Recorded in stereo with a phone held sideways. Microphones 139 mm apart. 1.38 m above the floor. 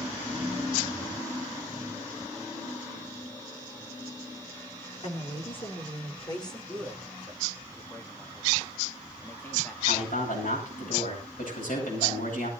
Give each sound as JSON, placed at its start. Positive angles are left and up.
{"t": 5.0, "sound": "a woman speaking", "side_deg": 50, "distance_m": 3.5}
{"t": 6.7, "sound": "a man speaking", "side_deg": 15, "distance_m": 2.5}
{"t": 9.9, "sound": "a man speaking", "side_deg": 85, "distance_m": 10.0}